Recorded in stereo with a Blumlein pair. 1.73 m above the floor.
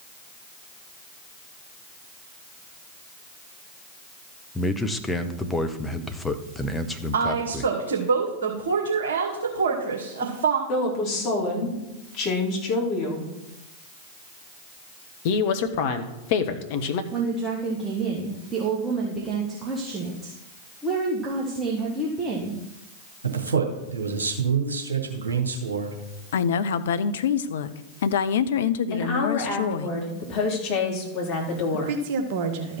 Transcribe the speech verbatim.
The Major scanned the boy from head to foot, then answered emphatically. I spoke to both the porter and the portress. A fa- Philip was sullen. James jovial. He was her prime favorite, and she meant. When the dragon came in, the old woman began to question it. Where in God's name have you been? At the foot, there was a smooth stretch of green sward. I know how budding trees look, and I enter into the An hour afterward, the post-chaise was at the door. Fabrizio Borgia.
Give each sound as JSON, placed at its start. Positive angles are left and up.
{"t": 4.5, "sound": "a man speaking", "azimuth_deg": 5, "distance_m": 1.1}
{"t": 7.1, "sound": "a woman speaking", "azimuth_deg": -60, "distance_m": 2.0}
{"t": 10.7, "sound": "a woman speaking", "azimuth_deg": 30, "distance_m": 4.5}
{"t": 15.2, "sound": "a woman speaking", "azimuth_deg": 50, "distance_m": 1.2}
{"t": 17.1, "sound": "a woman speaking", "azimuth_deg": -15, "distance_m": 2.0}
{"t": 23.2, "sound": "a man speaking", "azimuth_deg": -70, "distance_m": 2.5}
{"t": 26.3, "sound": "a woman speaking", "azimuth_deg": 60, "distance_m": 0.7}
{"t": 28.9, "sound": "a woman speaking", "azimuth_deg": 35, "distance_m": 3.5}
{"t": 31.7, "sound": "a woman speaking", "azimuth_deg": -45, "distance_m": 1.4}